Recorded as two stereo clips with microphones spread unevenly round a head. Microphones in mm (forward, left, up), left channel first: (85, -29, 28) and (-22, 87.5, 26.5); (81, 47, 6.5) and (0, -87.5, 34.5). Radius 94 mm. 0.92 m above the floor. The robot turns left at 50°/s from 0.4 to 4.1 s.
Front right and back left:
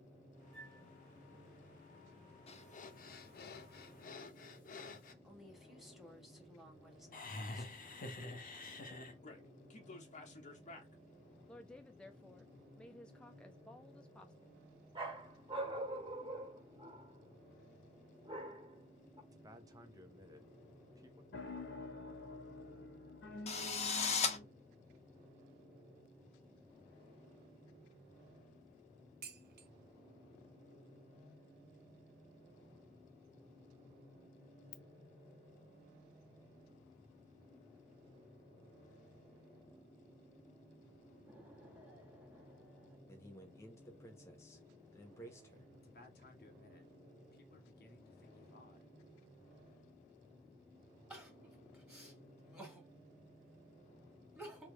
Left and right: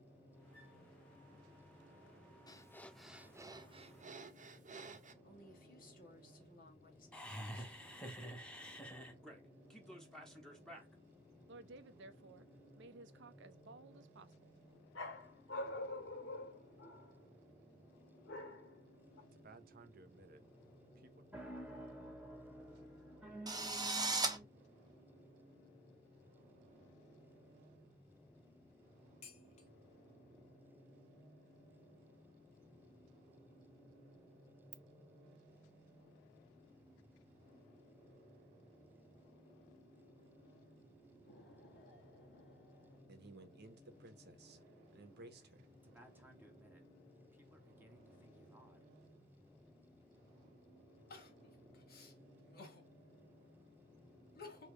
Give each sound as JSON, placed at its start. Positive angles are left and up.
{"t": 0.5, "sound": "a flute", "azimuth_deg": 140, "distance_m": 1.2}
{"t": 2.5, "sound": "breathing", "azimuth_deg": 0, "distance_m": 0.9}
{"t": 5.2, "sound": "a woman speaking", "azimuth_deg": 45, "distance_m": 1.9}
{"t": 7.1, "sound": "laughter", "azimuth_deg": -20, "distance_m": 1.8}
{"t": 9.2, "sound": "a man speaking", "azimuth_deg": -20, "distance_m": 1.4}
{"t": 11.5, "sound": "a woman speaking", "azimuth_deg": -135, "distance_m": 0.7}
{"t": 14.9, "sound": "a dog barking", "azimuth_deg": 75, "distance_m": 1.5}
{"t": 19.3, "sound": "a man speaking", "azimuth_deg": -160, "distance_m": 0.7}
{"t": 21.3, "sound": "a piano", "azimuth_deg": -35, "distance_m": 1.3}
{"t": 23.5, "sound": "a drill", "azimuth_deg": -55, "distance_m": 1.0}
{"t": 29.2, "sound": "dishes clattering", "azimuth_deg": 115, "distance_m": 0.8}
{"t": 34.7, "sound": "a ringtone", "azimuth_deg": -80, "distance_m": 0.6}
{"t": 41.3, "sound": "an explosion", "azimuth_deg": 50, "distance_m": 1.4}
{"t": 43.1, "sound": "a man speaking", "azimuth_deg": -120, "distance_m": 1.1}
{"t": 45.8, "sound": "a man speaking", "azimuth_deg": -40, "distance_m": 1.6}
{"t": 51.1, "sound": "crying", "azimuth_deg": 50, "distance_m": 2.0}